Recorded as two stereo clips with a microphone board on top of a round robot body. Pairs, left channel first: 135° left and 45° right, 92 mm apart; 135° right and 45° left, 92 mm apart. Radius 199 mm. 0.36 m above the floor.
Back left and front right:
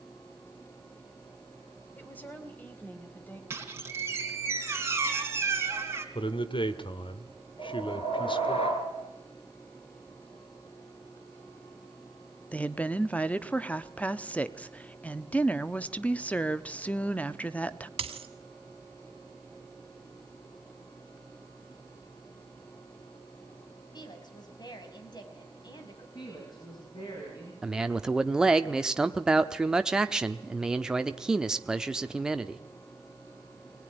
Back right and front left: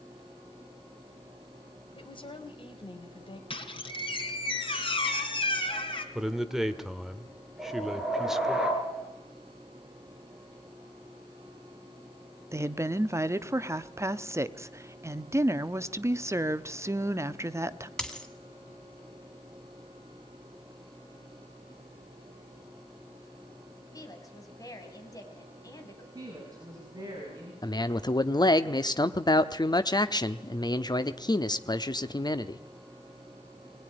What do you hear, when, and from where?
1.9 s a woman speaking: 155° right, 3.5 m
3.5 s a squeak: 110° right, 3.5 m
6.2 s a man speaking: 130° left, 1.9 m
7.6 s a whoosh: 130° left, 3.5 m
12.5 s a woman speaking: 70° left, 1.3 m
18.0 s a dropped coin: 50° right, 1.5 m
23.9 s a woman speaking: 175° left, 4.5 m
26.1 s a woman speaking: 95° left, 5 m
27.6 s a man speaking: 125° right, 1.1 m